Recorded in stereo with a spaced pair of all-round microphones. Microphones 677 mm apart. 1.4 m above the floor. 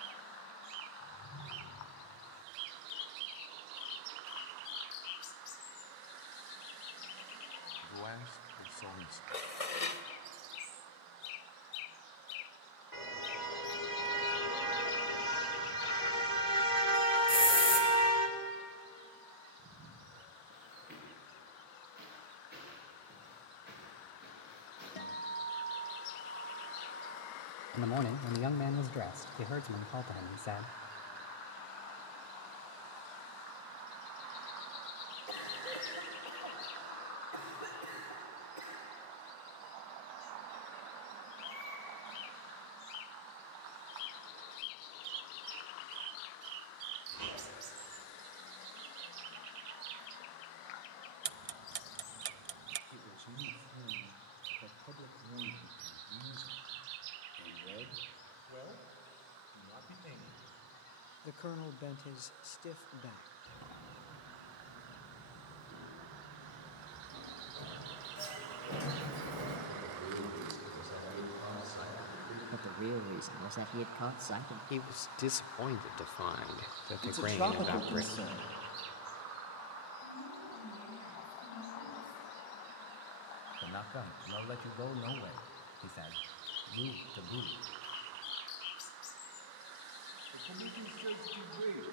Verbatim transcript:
Blast of sunset. In the morning, when the young man was dressed, the herdsman called to him and said, It was in the form of a public warning and music. Well, do not be pained. The colonel bent his stiff back. But the real reason was that he had caught sight of it. He was disappointed to find that the grain had not broken. The Naka will not let you go nowhere, he said. You to move. The committee says to wait.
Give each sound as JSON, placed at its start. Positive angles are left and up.
{"t": 1.0, "sound": "a whoosh", "side_deg": 30, "distance_m": 7.0}
{"t": 7.8, "sound": "a man speaking", "side_deg": 40, "distance_m": 0.5}
{"t": 9.3, "sound": "dishes clattering", "side_deg": 55, "distance_m": 1.2}
{"t": 12.9, "sound": "a car horn", "side_deg": 30, "distance_m": 2.5}
{"t": 17.3, "sound": "a hiss", "side_deg": -10, "distance_m": 3.0}
{"t": 19.6, "sound": "footsteps", "side_deg": -10, "distance_m": 9.5}
{"t": 25.0, "sound": "a guitar", "side_deg": 55, "distance_m": 1.3}
{"t": 27.7, "sound": "a man speaking", "side_deg": 55, "distance_m": 0.6}
{"t": 35.3, "sound": "a cough", "side_deg": -60, "distance_m": 3.0}
{"t": 41.4, "sound": "a baby crying", "side_deg": -10, "distance_m": 9.0}
{"t": 47.1, "sound": "a whoosh", "side_deg": 35, "distance_m": 5.5}
{"t": 51.2, "sound": "ticking", "side_deg": -60, "distance_m": 0.6}
{"t": 52.9, "sound": "a man speaking", "side_deg": -85, "distance_m": 1.4}
{"t": 58.5, "sound": "a man speaking", "side_deg": 50, "distance_m": 2.0}
{"t": 61.2, "sound": "a man speaking", "side_deg": 75, "distance_m": 0.6}
{"t": 63.5, "sound": "a sliding door", "side_deg": 35, "distance_m": 8.0}
{"t": 69.7, "sound": "a man speaking", "side_deg": -60, "distance_m": 4.5}
{"t": 72.5, "sound": "a man speaking", "side_deg": -25, "distance_m": 0.6}
{"t": 74.7, "sound": "a man speaking", "side_deg": 80, "distance_m": 0.6}
{"t": 77.0, "sound": "a man speaking", "side_deg": 5, "distance_m": 3.0}
{"t": 80.0, "sound": "a woman speaking", "side_deg": -60, "distance_m": 8.5}
{"t": 83.6, "sound": "a man speaking", "side_deg": 55, "distance_m": 0.9}
{"t": 90.3, "sound": "a man speaking", "side_deg": -45, "distance_m": 1.9}